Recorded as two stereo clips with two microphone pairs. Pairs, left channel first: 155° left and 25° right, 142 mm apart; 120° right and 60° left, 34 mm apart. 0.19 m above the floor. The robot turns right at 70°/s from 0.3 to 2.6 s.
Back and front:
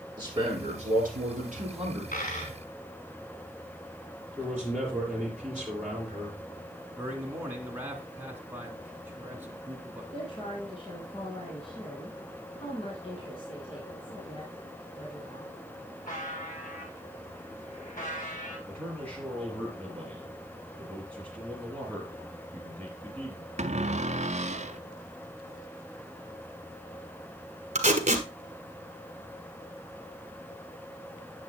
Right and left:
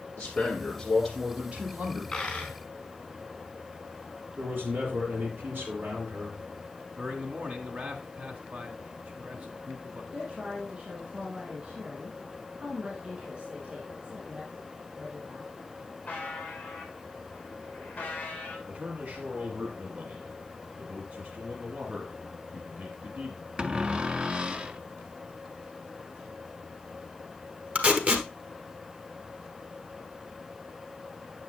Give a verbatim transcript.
The Spaniards lost more than two hundred. There was never any peace around her. During the morning, the raft passed by a picturesque group of... They're trying to show Paula and Sherry how much interest they take in Sylvia. The turn to shore over at midnight. The boats are still in the water. You can make the deep.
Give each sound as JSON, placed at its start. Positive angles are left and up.
{"t": 0.2, "sound": "a man speaking", "azimuth_deg": -80, "distance_m": 5.5}
{"t": 2.1, "sound": "a dropped coin", "azimuth_deg": 165, "distance_m": 3.5}
{"t": 4.4, "sound": "a man speaking", "azimuth_deg": 75, "distance_m": 5.0}
{"t": 7.0, "sound": "a man speaking", "azimuth_deg": 50, "distance_m": 2.5}
{"t": 10.1, "sound": "a woman speaking", "azimuth_deg": 115, "distance_m": 2.0}
{"t": 16.1, "sound": "a buzzer", "azimuth_deg": 180, "distance_m": 4.5}
{"t": 18.7, "sound": "a man speaking", "azimuth_deg": 80, "distance_m": 2.5}
{"t": 23.6, "sound": "a cupboard door", "azimuth_deg": 0, "distance_m": 0.6}
{"t": 27.8, "sound": "tape being pulled", "azimuth_deg": 15, "distance_m": 1.6}